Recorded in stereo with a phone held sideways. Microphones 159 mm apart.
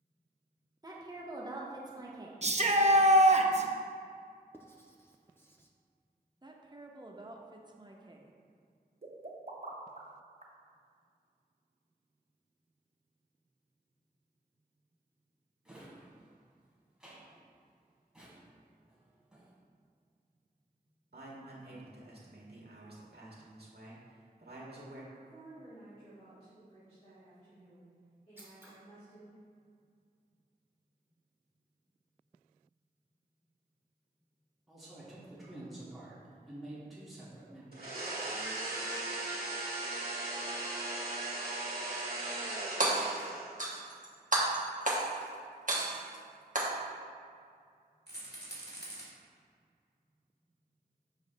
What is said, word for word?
That parable about fits my case. Shit! That parable about fits my case. I'm unable to estimate the hours that passed in this way, but I was aware. Corridor Nitro out to the bridge that afternoon. A Nitro must have. Also, I took the twins apart and made two separate networks.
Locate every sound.
0.8 s a woman speaking: 25° right (ahead or behind), 0.9 m
2.4 s a shout: 45° right (ahead or behind), 0.7 m
4.5 s writing: 15° left (ahead or behind), 0.5 m
6.4 s a woman speaking: 25° right (ahead or behind), 0.7 m
9.0 s a pop: 60° right (ahead or behind), 1.3 m
15.7 s a drawer: 5° right (ahead or behind), 1.8 m
21.1 s a man speaking: 80° right, 1.6 m
25.1 s a woman speaking: 35° left (ahead or behind), 2 m
28.4 s scissors: 15° right (ahead or behind), 1.6 m
34.7 s a man speaking: centre (ahead or behind), 2.5 m
37.7 s a blender: 70° right (ahead or behind), 1.6 m
42.8 s hammering: 55° right (ahead or behind), 1.0 m
48.1 s a rattle: 90° left, 1.7 m